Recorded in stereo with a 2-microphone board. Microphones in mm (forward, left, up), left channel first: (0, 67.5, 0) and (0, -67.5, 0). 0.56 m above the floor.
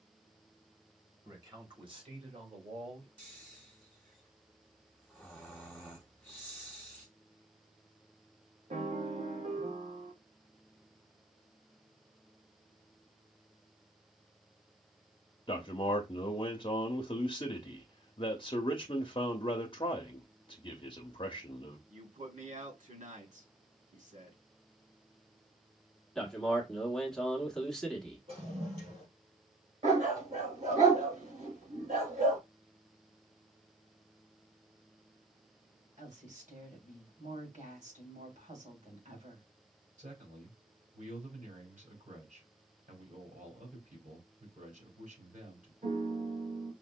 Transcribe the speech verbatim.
Her account was stated on the wall. Doctor Martineau went on with a lucidity that Sir Richmond found rather trying to give his impression of. You put me out two nights, he said. Doctor Martineau went on with a lucidity. Elsie stared at me, more aghast and more puzzled than ever. Secondly, we owe the Veneerings a grudge, and we owe all other people the grudge of wishing them to...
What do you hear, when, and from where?
1.2 s a man speaking: 25° right (ahead or behind), 1.3 m; by 3.1 s 55° right (ahead or behind), 2 m
3.2 s snoring: 15° left (ahead or behind), 1.5 m
8.7 s a piano: 60° right (ahead or behind), 0.8 m
15.5 s a man speaking: 35° left (ahead or behind), 0.8 m
21.9 s a man speaking: 70° right (ahead or behind), 3.5 m
26.1 s a man speaking: 5° left (ahead or behind), 1.3 m
28.3 s a toilet flushing: 50° right (ahead or behind), 2.5 m
29.8 s a dog barking: 60° right (ahead or behind), 2.5 m
36.0 s a woman speaking: 65° right (ahead or behind), 3.5 m
40.0 s a man speaking: 65° right (ahead or behind), 3 m
45.8 s a piano: 60° right (ahead or behind), 1.6 m